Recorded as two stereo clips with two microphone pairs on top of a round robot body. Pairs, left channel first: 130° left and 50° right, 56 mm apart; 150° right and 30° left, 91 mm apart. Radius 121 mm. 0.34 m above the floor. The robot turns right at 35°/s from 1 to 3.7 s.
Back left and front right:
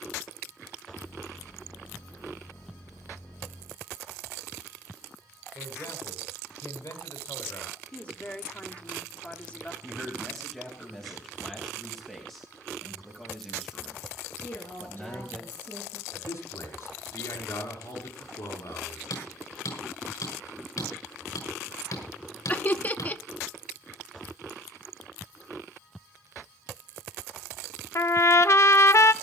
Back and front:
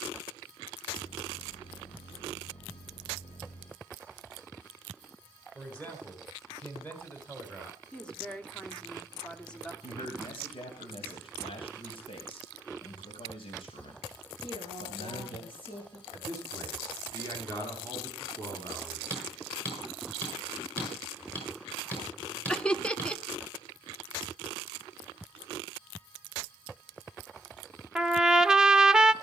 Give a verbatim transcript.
For example, he invented the telegraph. He is very kind to me. God is enough. He heard message after message flash through space and took on his instrument. But none of them. At this place, the Angara halted for twelve hours.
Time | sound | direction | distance
5.5 | a man speaking | 135° left | 3 m
7.9 | a woman speaking | 145° left | 1.5 m
9.8 | a man speaking | 150° right | 3.5 m
14.4 | a woman speaking | 175° left | 7.5 m
16.1 | a man speaking | 150° left | 5 m
19.1 | hammering | 135° left | 6.5 m
22.5 | laughter | 140° left | 0.9 m
27.9 | a trumpet | 115° left | 0.6 m